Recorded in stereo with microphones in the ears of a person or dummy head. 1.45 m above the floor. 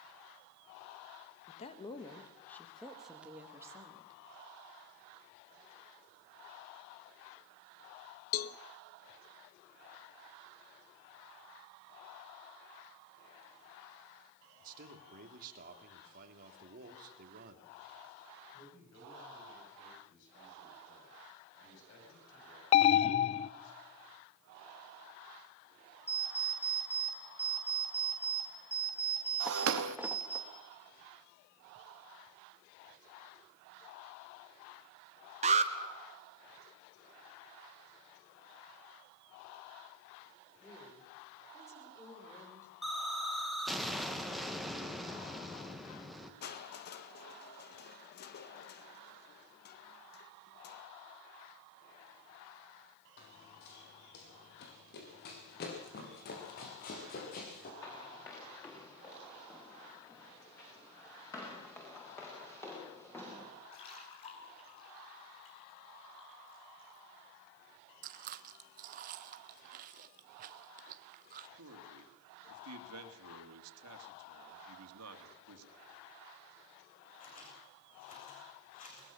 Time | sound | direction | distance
1.5 | a woman speaking | 40° left (ahead or behind) | 2.5 m
8.3 | a cowbell | 50° left (ahead or behind) | 0.8 m
14.6 | a man speaking | 45° right (ahead or behind) | 3 m
18.5 | a man speaking | 80° left | 9 m
22.7 | an alarm | 35° left (ahead or behind) | 0.5 m
26.1 | an alarm clock | 10° right (ahead or behind) | 1.0 m
29.4 | breaking glass | 65° right (ahead or behind) | 1.5 m
35.4 | an alarm | 40° right (ahead or behind) | 1.2 m
40.6 | a woman speaking | 20° left (ahead or behind) | 5.5 m
42.8 | an explosion | 5° right (ahead or behind) | 1.8 m
46.4 | crushing | 50° left (ahead or behind) | 1.7 m
53.2 | running footsteps | 65° left (ahead or behind) | 5.5 m
57.8 | running footsteps | 15° left (ahead or behind) | 9 m
63.7 | a splash | 35° left (ahead or behind) | 8 m
68.0 | chewing | 40° right (ahead or behind) | 0.8 m
71.6 | a man speaking | 85° right | 3 m
77.2 | scissors | 40° left (ahead or behind) | 8 m